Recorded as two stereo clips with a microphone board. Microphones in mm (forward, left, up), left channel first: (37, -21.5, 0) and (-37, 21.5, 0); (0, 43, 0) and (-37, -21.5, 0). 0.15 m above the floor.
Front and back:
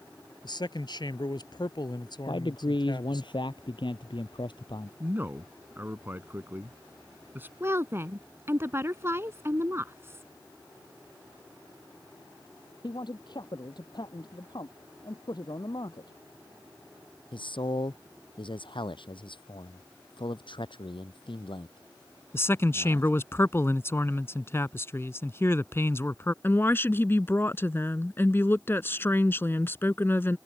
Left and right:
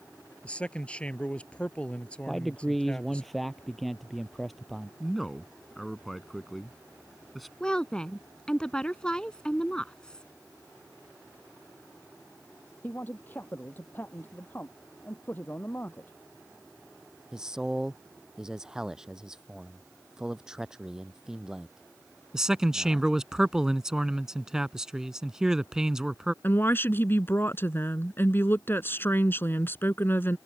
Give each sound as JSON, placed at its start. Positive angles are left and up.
{"t": 0.4, "sound": "a man speaking", "azimuth_deg": -15}
{"t": 2.3, "sound": "a man speaking", "azimuth_deg": -30}
{"t": 5.0, "sound": "a man speaking", "azimuth_deg": 150}
{"t": 7.6, "sound": "a woman speaking", "azimuth_deg": 130}
{"t": 12.8, "sound": "a man speaking", "azimuth_deg": -5}
{"t": 17.3, "sound": "a man speaking", "azimuth_deg": -40}
{"t": 22.3, "sound": "a man speaking", "azimuth_deg": -45}
{"t": 26.4, "sound": "a woman speaking", "azimuth_deg": 20}